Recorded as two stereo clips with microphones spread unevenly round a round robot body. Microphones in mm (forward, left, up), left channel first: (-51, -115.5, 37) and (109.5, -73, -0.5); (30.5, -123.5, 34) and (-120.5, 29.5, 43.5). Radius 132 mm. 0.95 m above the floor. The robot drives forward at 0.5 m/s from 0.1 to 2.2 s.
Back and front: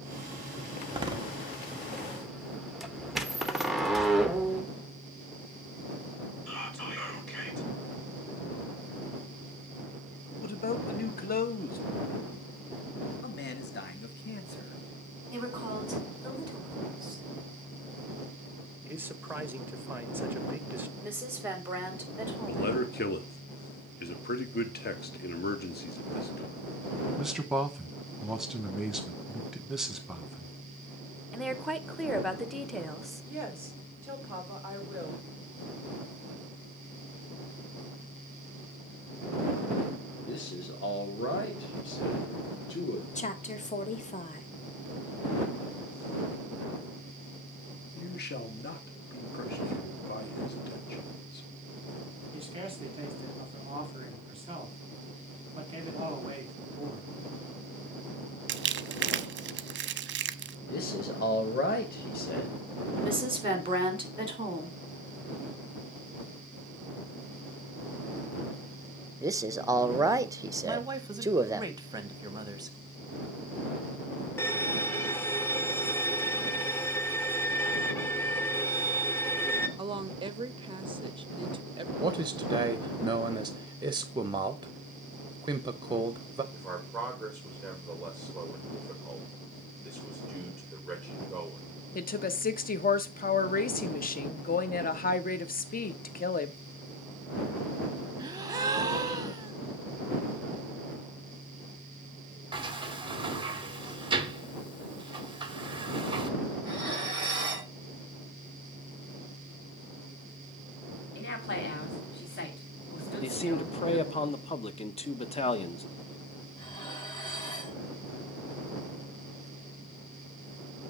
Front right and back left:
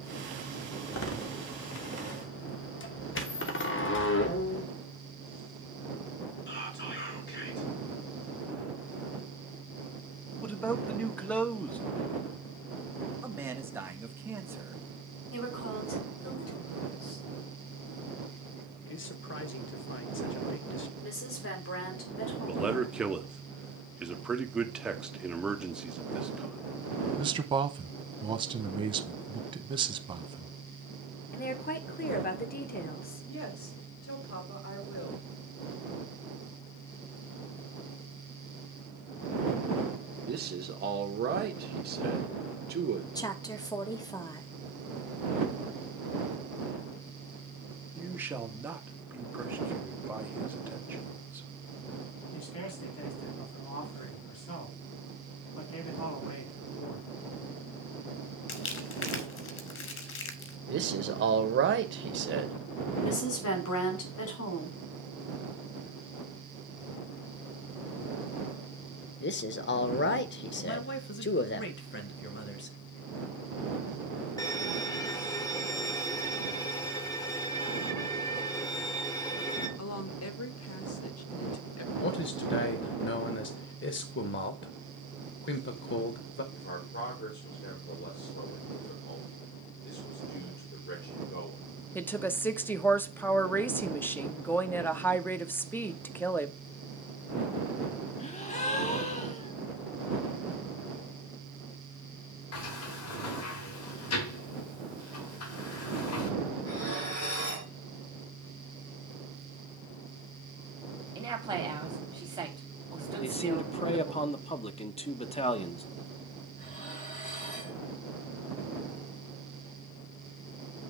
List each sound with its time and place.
0.9 s a door slam: 45° right, 1.4 m; by 4.6 s 70° right, 1.1 m
6.5 s whispering: 75° right, 3.5 m
10.4 s a man speaking: 130° right, 1.2 m
13.2 s a man speaking: 145° right, 1.1 m
15.3 s a woman speaking: 50° right, 5.5 m
18.8 s a man speaking: 55° right, 1.0 m
21.0 s a woman speaking: 60° right, 3 m
22.5 s a man speaking: 140° right, 1.1 m
27.2 s a man speaking: 80° left, 0.6 m
31.3 s a woman speaking: 65° right, 0.9 m
33.2 s a woman speaking: 60° right, 3.5 m
40.2 s a man speaking: 175° left, 1.4 m
43.1 s a woman speaking: 115° right, 1.4 m
48.0 s a man speaking: 145° right, 1.6 m
52.3 s a man speaking: 40° right, 2 m
58.5 s crumpling: straight ahead, 0.5 m
60.7 s a man speaking: 155° left, 1.1 m
63.0 s a woman speaking: 45° right, 3 m
69.2 s a man speaking: 40° right, 0.7 m
70.6 s a man speaking: 40° right, 1.1 m
74.4 s a violin: 115° right, 0.7 m
79.8 s a woman speaking: 45° right, 0.7 m
82.0 s a man speaking: 35° right, 0.7 m
86.5 s a man speaking: 75° right, 3.5 m
92.0 s a woman speaking: 125° right, 0.9 m
98.2 s a gasp: 15° right, 0.8 m
102.5 s a sliding door: 50° right, 1.1 m
106.6 s dishes clattering: 50° right, 4 m
111.2 s a woman speaking: 155° right, 2.5 m
113.2 s a man speaking: 105° right, 0.7 m
116.5 s dishes clattering: 100° right, 2.5 m